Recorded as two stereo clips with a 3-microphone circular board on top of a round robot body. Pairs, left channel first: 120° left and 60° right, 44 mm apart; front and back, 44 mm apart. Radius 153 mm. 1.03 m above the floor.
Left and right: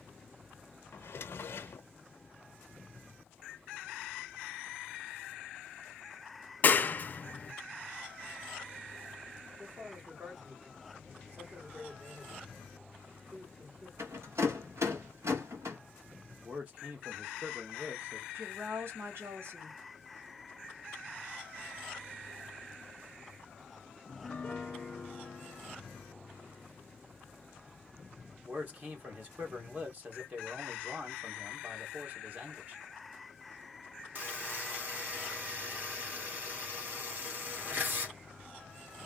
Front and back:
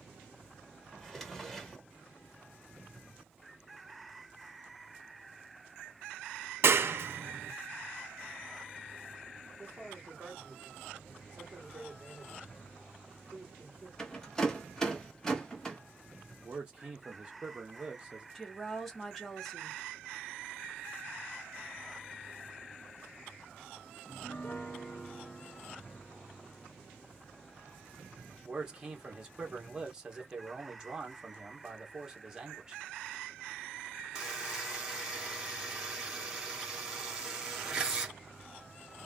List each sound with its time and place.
0.9 s a drawer: 85° left, 0.5 m
6.6 s a clap: 165° left, 0.6 m
9.6 s a man speaking: 110° right, 1.9 m
14.0 s a rattle: 80° right, 0.8 m
16.4 s a man speaking: 115° right, 1.2 m
18.4 s a woman speaking: 90° right, 2 m
24.1 s a piano: 50° left, 0.6 m
28.4 s a man speaking: 110° right, 1.6 m
34.1 s a buzzer: 105° right, 1.8 m